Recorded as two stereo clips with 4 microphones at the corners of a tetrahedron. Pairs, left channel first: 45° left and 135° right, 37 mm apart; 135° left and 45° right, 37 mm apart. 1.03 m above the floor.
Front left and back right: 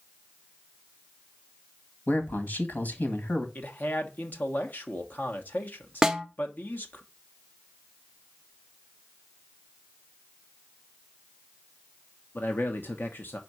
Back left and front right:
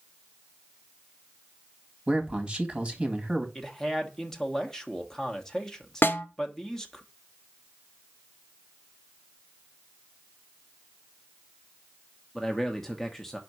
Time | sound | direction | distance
2.1 | a man speaking | 15° left | 1.8 m
3.5 | a man speaking | 60° left | 1.3 m
6.0 | a snare drum | 145° left | 1.1 m
12.3 | a man speaking | 55° left | 0.9 m